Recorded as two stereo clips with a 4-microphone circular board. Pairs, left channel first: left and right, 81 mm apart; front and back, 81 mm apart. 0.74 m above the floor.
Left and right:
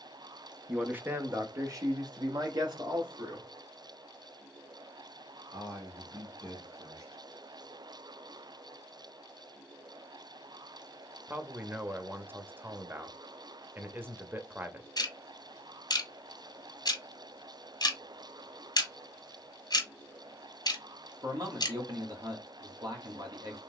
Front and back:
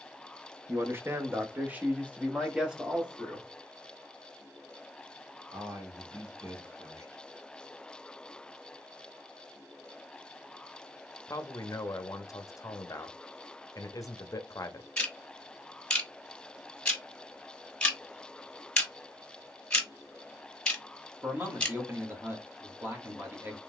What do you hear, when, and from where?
0.7 s a man speaking: 160° right, 0.8 m; by 3.4 s 100° right, 1.8 m
5.5 s a man speaking: 130° right, 1.9 m
11.3 s a man speaking: 30° right, 0.8 m
15.0 s ticking: 75° left, 1.1 m
21.2 s a man speaking: 120° right, 1.6 m